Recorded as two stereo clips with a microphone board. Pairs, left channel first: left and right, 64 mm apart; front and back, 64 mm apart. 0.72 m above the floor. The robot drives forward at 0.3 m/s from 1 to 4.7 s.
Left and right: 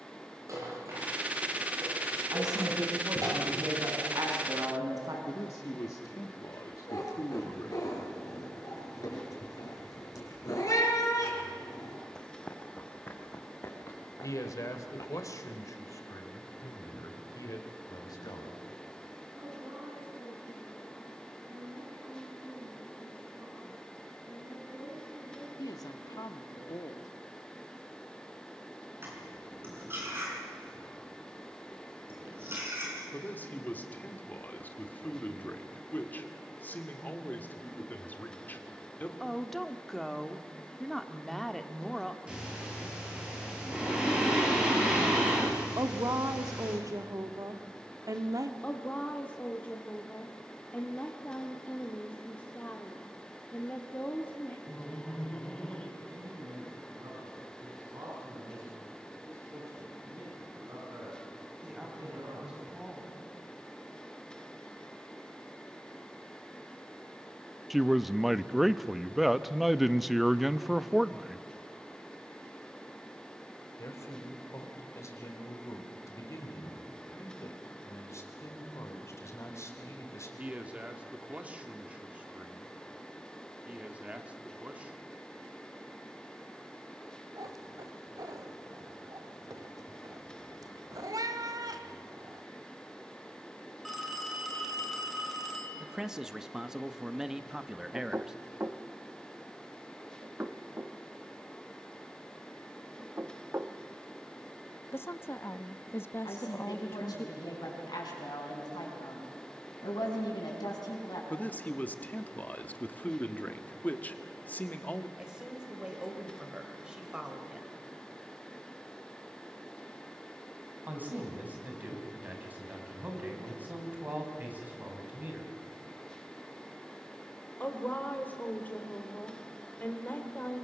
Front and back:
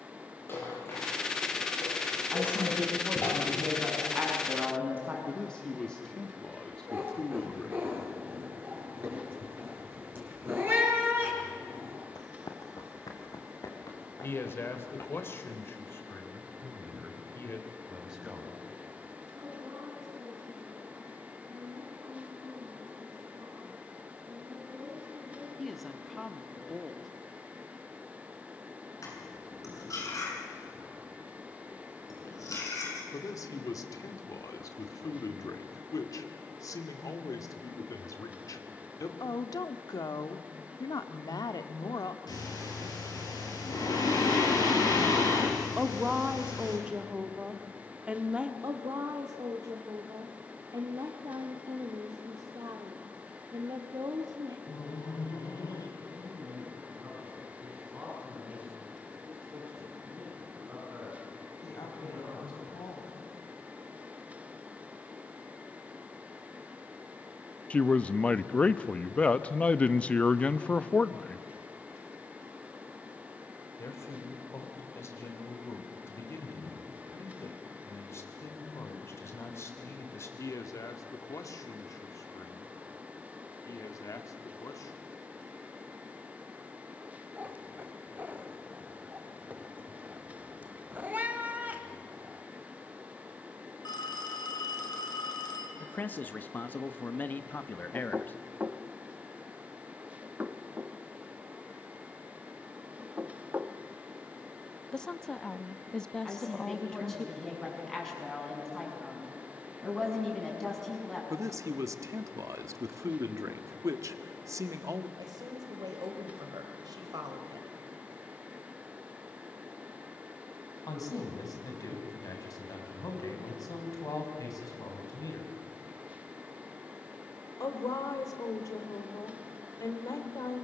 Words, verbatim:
I cited the possibility here that after all, in fact, it is serious. It was the food. He has asked the question, she screamed, and later Edith was gone. He is uncommonly bold. For this he was tantalized with food and drink, which, seeming always to be within his reach, it Oh, don't go. You're not mad at Nora. Arise, O Jehovah, and let arise, O Jehovah, and let thine enemies be scattered, and let those who She was mighty grateful, you bet, and I didn't see her again for a fortnight. Their food, offered as a general rule at the beginning, grew little, and its thin porridge does not stain the... He has asked the question, she screamed. He has asked the question. The press is responsible for many popular errors. Basanta alley is best of all the twenty... There wasn't even a dusty left. For this he was tantalized with food and drink, which, seeming all... As soon as the way opened for her, she followed him. On seeing this, the Duke, Duchess, and Don Quixote went some twelve paces forward to meet her. Arise, O Jehovah, and let thine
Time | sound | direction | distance
0.5 | a rattle | 55° right | 8.5 m
2.3 | a woman speaking | 110° right | 5.5 m
5.2 | a man speaking | 75° left | 1.5 m
6.9 | a cat meowing | 115° left | 5.5 m
12.2 | running footsteps | 10° left | 2.5 m
14.2 | a man speaking | 55° left | 2 m
16.6 | a man speaking | 105° left | 5.5 m
19.4 | a woman speaking | 145° right | 9.5 m
25.6 | a woman speaking | 90° left | 1.1 m
29.0 | cutlery clinking | 35° right | 6 m
33.1 | a man speaking | 25° left | 2 m
39.2 | a woman speaking | 5° left | 1.4 m
42.3 | breathing | 15° right | 8.5 m
45.8 | a woman speaking | 105° right | 1.7 m
48.6 | a woman speaking | 155° left | 1.6 m
54.7 | laughter | 15° left | 3.5 m
56.0 | a man speaking | 115° right | 7.5 m
61.6 | a woman speaking | 15° right | 5.5 m
67.7 | a man speaking | 15° right | 0.6 m
73.8 | a man speaking | 45° left | 3.5 m
80.4 | a man speaking | 25° right | 1.9 m
87.3 | a cat meowing | 115° right | 1.6 m
93.8 | a phone ringing | straight ahead | 4 m
95.8 | a man speaking | 25° right | 0.9 m
97.9 | knocking | 125° right | 0.9 m
104.9 | a woman speaking | 70° left | 0.7 m
106.2 | a woman speaking | 85° left | 6.5 m
111.3 | a man speaking | 150° left | 1.3 m
115.2 | a woman speaking | 170° right | 3.5 m
120.9 | a man speaking | 30° right | 4.5 m
127.6 | a woman speaking | 25° left | 3 m